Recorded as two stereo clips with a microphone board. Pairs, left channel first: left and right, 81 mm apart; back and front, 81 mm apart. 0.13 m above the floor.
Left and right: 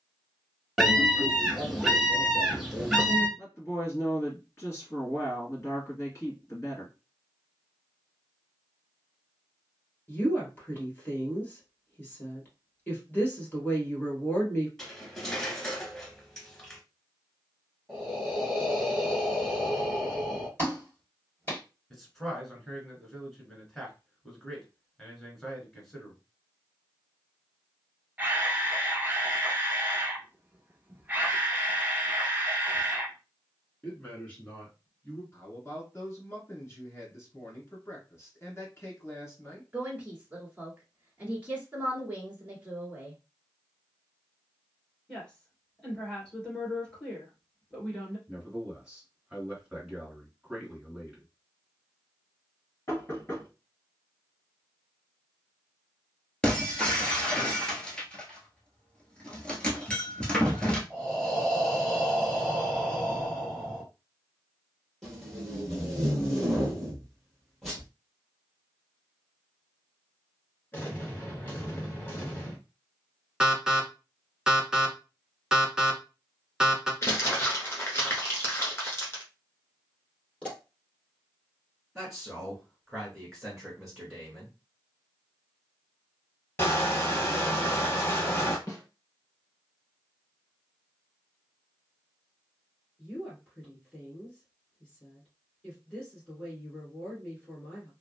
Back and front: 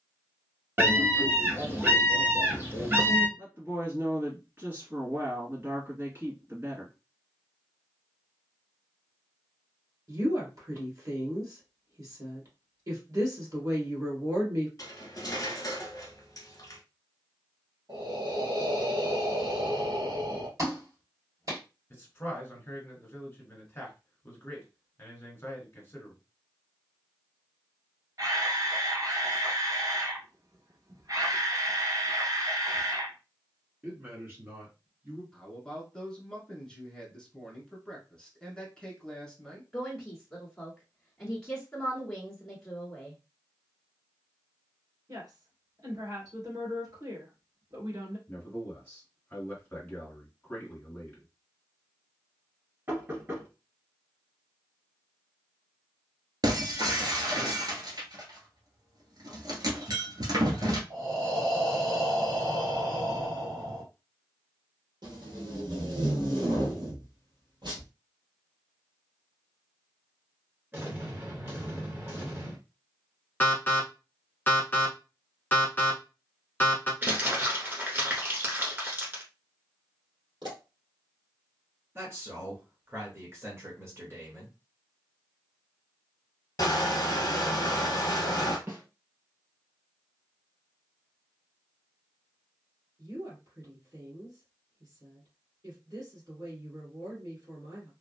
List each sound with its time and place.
0.8 s a scream: 5° right, 1.1 m
3.4 s a woman speaking: 50° left, 2 m
10.1 s a woman speaking: 25° left, 2.0 m
14.8 s cutlery clinking: 170° left, 1.0 m
17.9 s breathing: 5° left, 1.9 m
20.6 s a clap: 30° left, 2.5 m
21.9 s a man speaking: 170° left, 1.3 m
28.2 s a camera shutter: 25° right, 0.7 m
33.8 s a man speaking: 35° left, 1.4 m
35.3 s a man speaking: 105° left, 1.3 m
39.7 s a woman speaking: 115° right, 1.1 m
45.1 s a woman speaking: 15° left, 1.9 m
48.3 s a man speaking: 155° right, 1.4 m
52.9 s knocking: 45° left, 1.8 m
56.4 s breaking glass: 15° left, 1.0 m
60.9 s breathing: 10° left, 2.5 m
65.0 s tape being pulled: 5° left, 1.5 m
70.7 s an explosion: 45° left, 1.6 m
73.4 s an alarm: 160° right, 0.9 m
77.0 s crumpling: 50° left, 1.2 m
80.4 s a pop: 15° left, 2 m
82.0 s a man speaking: 10° right, 1.3 m
86.6 s crushing: 145° left, 1.0 m
88.7 s a snare drum: 50° left, 1.8 m
93.0 s a woman speaking: 15° left, 1.9 m